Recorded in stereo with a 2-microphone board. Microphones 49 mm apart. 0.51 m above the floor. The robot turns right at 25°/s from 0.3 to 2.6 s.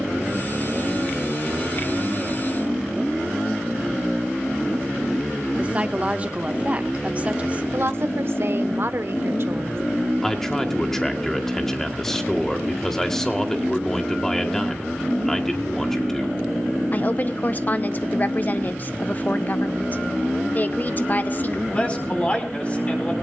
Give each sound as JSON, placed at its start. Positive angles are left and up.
{"t": 5.6, "sound": "a woman speaking", "side_deg": -30, "distance_m": 1.1}
{"t": 7.7, "sound": "a woman speaking", "side_deg": -55, "distance_m": 1.1}
{"t": 10.2, "sound": "a man speaking", "side_deg": 5, "distance_m": 2.0}
{"t": 16.9, "sound": "a woman speaking", "side_deg": 35, "distance_m": 1.0}
{"t": 21.7, "sound": "a man speaking", "side_deg": 30, "distance_m": 4.0}